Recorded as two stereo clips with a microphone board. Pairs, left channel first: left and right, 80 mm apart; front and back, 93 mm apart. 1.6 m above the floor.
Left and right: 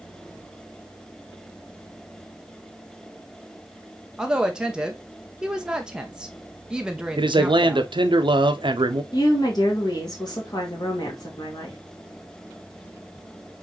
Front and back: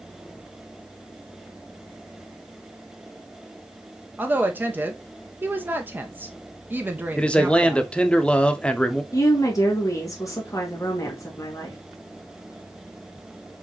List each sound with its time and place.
4.2 s a woman speaking: 155° right, 0.5 m
7.2 s a man speaking: 80° right, 0.6 m
9.1 s a woman speaking: 55° left, 1.7 m